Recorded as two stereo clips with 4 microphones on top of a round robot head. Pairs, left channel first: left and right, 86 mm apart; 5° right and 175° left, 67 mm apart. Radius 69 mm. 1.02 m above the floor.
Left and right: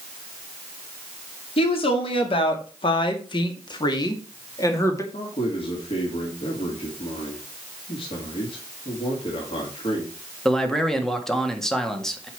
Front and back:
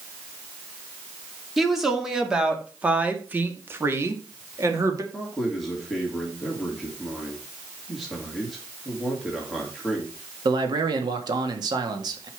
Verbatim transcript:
He was only about five feet three, and her... Chocolate is a favorite beverage of mine. Besides, I wanted a hot drink. The librarian walked on in silence.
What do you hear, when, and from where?
1.6 s a woman speaking: 90° left, 2.5 m; by 5.0 s 145° left, 2 m
5.1 s a man speaking: 90° left, 3 m
10.4 s a man speaking: 175° left, 1.8 m